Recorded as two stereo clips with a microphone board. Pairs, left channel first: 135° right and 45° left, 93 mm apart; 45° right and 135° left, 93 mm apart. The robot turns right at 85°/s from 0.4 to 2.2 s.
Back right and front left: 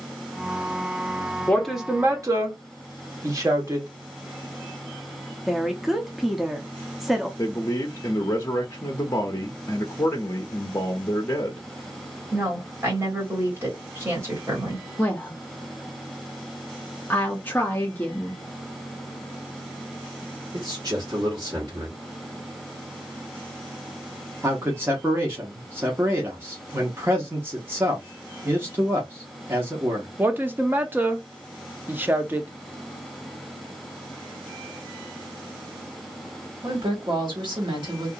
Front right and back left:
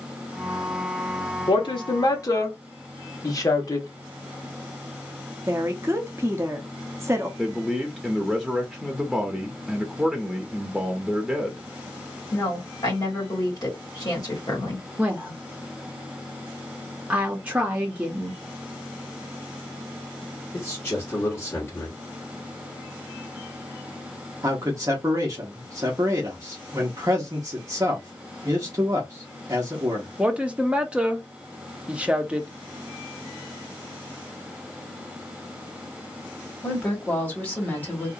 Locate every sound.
1.5 s a woman speaking: 65° right, 1.2 m; by 3.9 s 5° right, 1.2 m
5.5 s a woman speaking: 130° left, 0.6 m
7.4 s a man speaking: 150° right, 0.6 m
12.3 s a woman speaking: 10° right, 1.6 m
15.0 s a woman speaking: 175° right, 0.8 m
20.5 s a man speaking: 10° left, 1.5 m
24.4 s a man speaking: 100° left, 0.9 m
30.2 s a woman speaking: 75° left, 0.6 m
36.6 s a woman speaking: 25° left, 1.8 m